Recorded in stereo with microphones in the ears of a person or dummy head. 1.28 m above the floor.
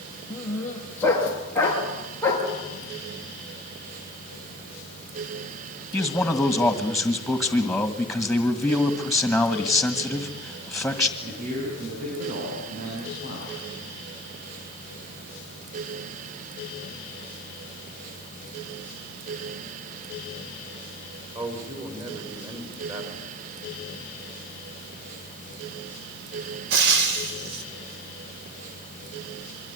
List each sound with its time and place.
0.3 s a dog barking: 15° left (ahead or behind), 4.5 m
5.9 s a man speaking: centre (ahead or behind), 2 m
11.2 s a man speaking: 45° right (ahead or behind), 9.5 m
21.4 s a man speaking: 30° right (ahead or behind), 4.5 m
26.7 s frying: 60° right (ahead or behind), 3.5 m